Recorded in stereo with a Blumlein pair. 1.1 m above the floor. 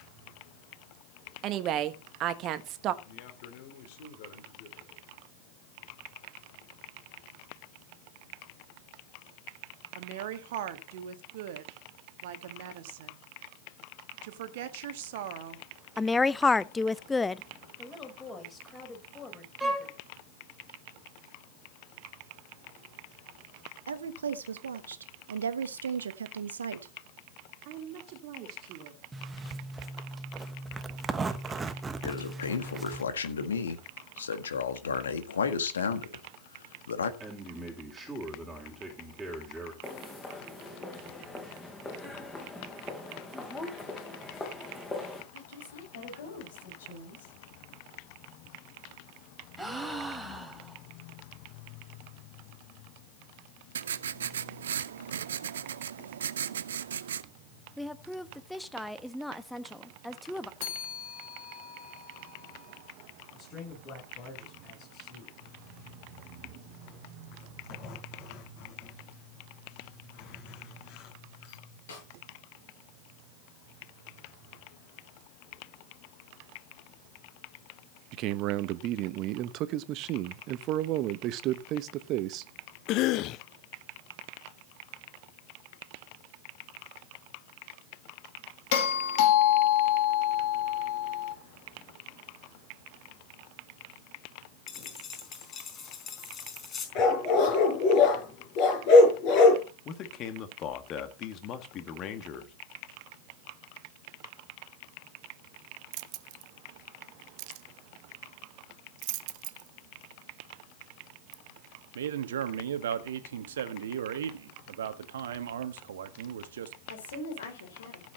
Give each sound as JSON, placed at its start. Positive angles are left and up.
{"t": 1.4, "sound": "a woman speaking", "azimuth_deg": -35, "distance_m": 1.3}
{"t": 3.0, "sound": "a man speaking", "azimuth_deg": 50, "distance_m": 4.0}
{"t": 9.9, "sound": "a woman speaking", "azimuth_deg": -55, "distance_m": 1.5}
{"t": 16.0, "sound": "a woman speaking", "azimuth_deg": 10, "distance_m": 0.5}
{"t": 17.8, "sound": "a woman speaking", "azimuth_deg": 15, "distance_m": 6.0}
{"t": 19.6, "sound": "a violin", "azimuth_deg": -5, "distance_m": 3.5}
{"t": 23.9, "sound": "a woman speaking", "azimuth_deg": -70, "distance_m": 1.3}
{"t": 27.6, "sound": "a woman speaking", "azimuth_deg": -40, "distance_m": 2.5}
{"t": 29.1, "sound": "a zipper", "azimuth_deg": -15, "distance_m": 1.2}
{"t": 32.0, "sound": "a man speaking", "azimuth_deg": 70, "distance_m": 1.8}
{"t": 37.2, "sound": "a man speaking", "azimuth_deg": -5, "distance_m": 3.5}
{"t": 39.8, "sound": "footsteps", "azimuth_deg": 10, "distance_m": 4.5}
{"t": 45.3, "sound": "a woman speaking", "azimuth_deg": 60, "distance_m": 7.0}
{"t": 49.6, "sound": "a gasp", "azimuth_deg": -5, "distance_m": 2.5}
{"t": 53.8, "sound": "writing", "azimuth_deg": -65, "distance_m": 0.7}
{"t": 57.8, "sound": "a woman speaking", "azimuth_deg": 0, "distance_m": 1.2}
{"t": 60.6, "sound": "a bell", "azimuth_deg": 45, "distance_m": 2.5}
{"t": 63.3, "sound": "a man speaking", "azimuth_deg": 40, "distance_m": 9.0}
{"t": 65.4, "sound": "a zipper", "azimuth_deg": 45, "distance_m": 8.5}
{"t": 71.9, "sound": "a snare drum", "azimuth_deg": 60, "distance_m": 6.5}
{"t": 78.1, "sound": "a man speaking", "azimuth_deg": -40, "distance_m": 1.0}
{"t": 82.9, "sound": "a cough", "azimuth_deg": 40, "distance_m": 0.8}
{"t": 88.7, "sound": "a doorbell", "azimuth_deg": 50, "distance_m": 2.5}
{"t": 94.7, "sound": "a dropped coin", "azimuth_deg": 30, "distance_m": 4.5}
{"t": 97.0, "sound": "a dog barking", "azimuth_deg": 40, "distance_m": 6.5}
{"t": 99.8, "sound": "a man speaking", "azimuth_deg": 35, "distance_m": 2.0}
{"t": 105.9, "sound": "keys jangling", "azimuth_deg": -45, "distance_m": 0.6}
{"t": 112.0, "sound": "a man speaking", "azimuth_deg": -60, "distance_m": 1.5}
{"t": 116.9, "sound": "a woman speaking", "azimuth_deg": 65, "distance_m": 4.5}